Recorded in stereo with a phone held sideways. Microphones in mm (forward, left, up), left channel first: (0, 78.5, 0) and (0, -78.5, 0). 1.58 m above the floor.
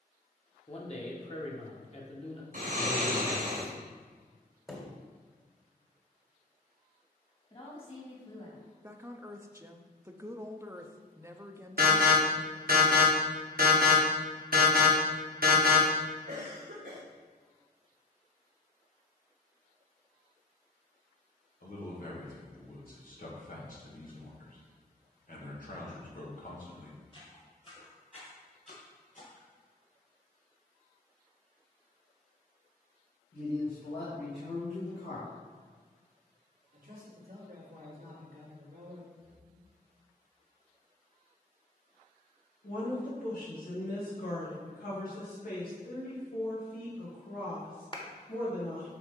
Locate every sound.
0.7 s a man speaking: 45° left (ahead or behind), 1.4 m
2.5 s snoring: 60° right (ahead or behind), 1.3 m
4.7 s a thud: centre (ahead or behind), 1.5 m
7.5 s a woman speaking: 35° left (ahead or behind), 2.0 m
8.8 s a woman speaking: 15° right (ahead or behind), 0.5 m
11.8 s an alarm: 70° right (ahead or behind), 1.5 m
16.3 s a cough: 65° right (ahead or behind), 1.1 m
21.6 s a man speaking: 65° left (ahead or behind), 1.6 m
27.1 s footsteps: 35° left (ahead or behind), 2.5 m; by 29.5 s 55° left (ahead or behind), 2.5 m
33.3 s a man speaking: 75° left (ahead or behind), 1.9 m
36.7 s a man speaking: 65° right (ahead or behind), 2 m
39.2 s a splash: 25° right (ahead or behind), 1.9 m
42.6 s a woman speaking: 65° left (ahead or behind), 2.5 m
47.9 s a clap: 30° left (ahead or behind), 0.8 m